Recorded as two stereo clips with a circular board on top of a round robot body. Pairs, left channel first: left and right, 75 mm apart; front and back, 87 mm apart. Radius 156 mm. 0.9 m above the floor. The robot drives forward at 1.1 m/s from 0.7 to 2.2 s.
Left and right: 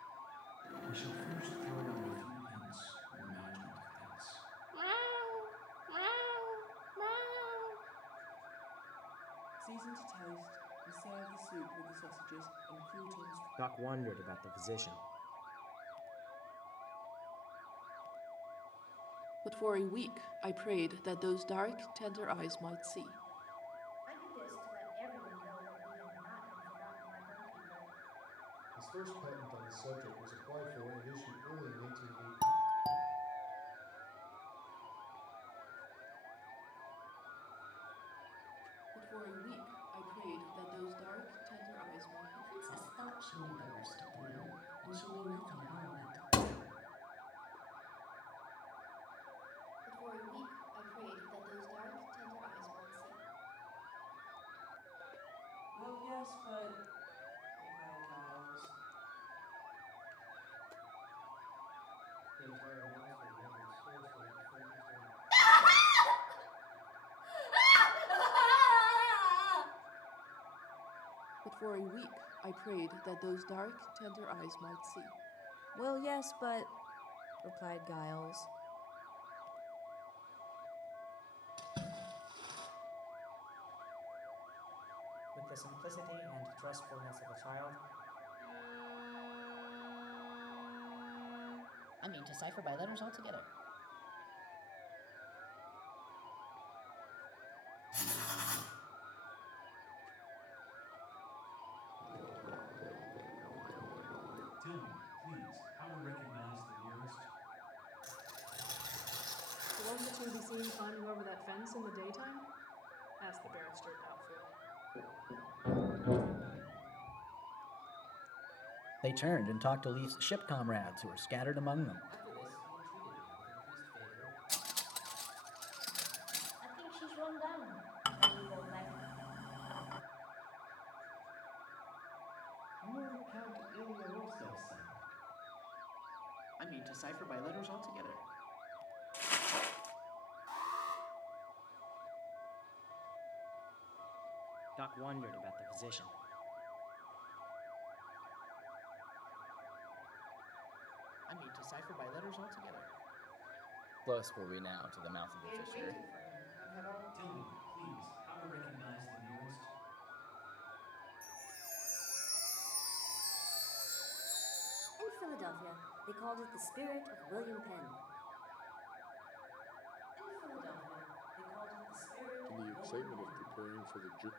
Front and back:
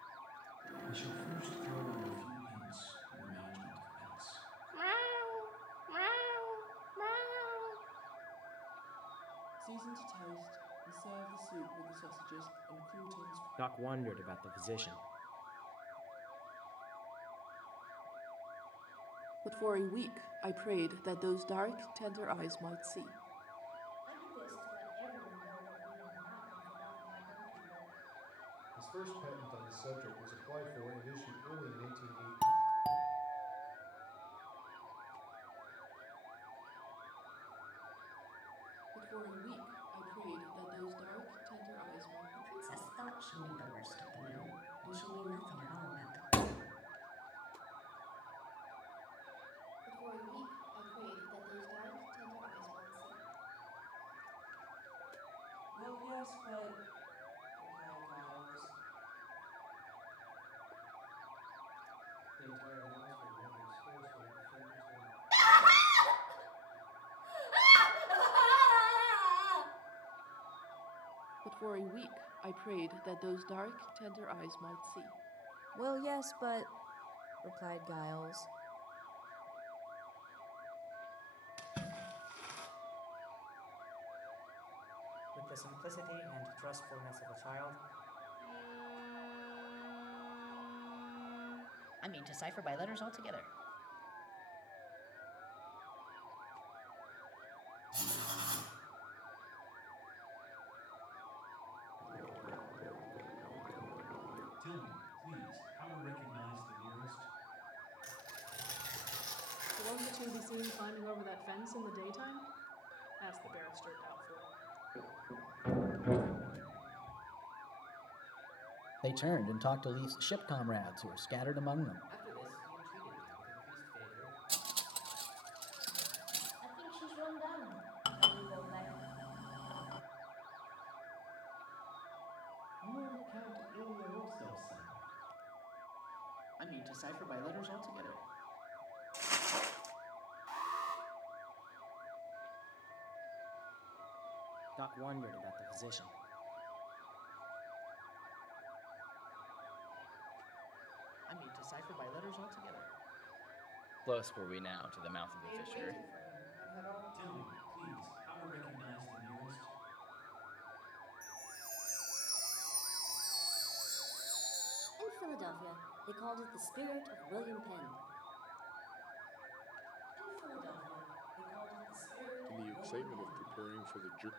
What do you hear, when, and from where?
0.8 s a man speaking: 155° right, 6.5 m; by 4.5 s 160° right, 8 m
4.7 s a cat meowing: 115° right, 0.6 m
9.6 s a woman speaking: 145° left, 1.5 m
13.6 s a man speaking: 115° right, 0.6 m
19.4 s a woman speaking: 170° left, 0.9 m
24.1 s a woman speaking: 160° left, 6.5 m
28.8 s a man speaking: 105° right, 5.5 m
32.4 s a doorbell: 105° right, 1.5 m
39.0 s a woman speaking: 170° left, 2.5 m
42.4 s a woman speaking: 120° right, 4.5 m
46.3 s a thud: 75° left, 0.9 m
49.9 s a woman speaking: straight behind, 5 m
55.7 s a woman speaking: 165° right, 7.5 m
62.4 s a man speaking: 155° right, 5 m
65.3 s a scream: 130° left, 1.9 m
71.5 s a woman speaking: 110° left, 0.8 m
75.8 s a woman speaking: 135° left, 0.5 m
81.6 s a splash: 105° right, 2 m
85.3 s a man speaking: 130° right, 2 m
88.4 s a violin: 165° right, 6.5 m
92.0 s a man speaking: 95° right, 0.9 m
97.9 s writing: 155° left, 5 m
102.0 s boiling: 110° right, 2.5 m
104.6 s a man speaking: 145° right, 10 m
108.0 s tearing paper: 130° right, 3.5 m
109.8 s a woman speaking: 140° right, 1.8 m
115.0 s a thud: 105° right, 8 m
119.0 s a man speaking: 35° left, 0.6 m
122.1 s a man speaking: 130° right, 3 m
124.5 s cutlery clinking: straight behind, 0.8 m
126.6 s a woman speaking: 175° left, 6.5 m
128.1 s dishes clattering: 25° left, 0.6 m
132.8 s a man speaking: 175° left, 2.5 m
136.6 s a man speaking: 140° left, 3 m
139.1 s crumpling: 140° left, 1.0 m
140.5 s an alarm: 130° right, 5.5 m
144.8 s a man speaking: 160° right, 0.9 m
151.3 s a man speaking: 55° left, 1.1 m
154.1 s a man speaking: 75° right, 0.6 m
155.4 s a woman speaking: 165° right, 5.5 m
157.1 s a man speaking: 155° right, 9.5 m
161.2 s a chime: 155° right, 1.9 m
165.0 s a woman speaking: 145° right, 1.5 m
170.2 s a woman speaking: 170° right, 7.5 m
172.5 s a man speaking: 90° left, 0.7 m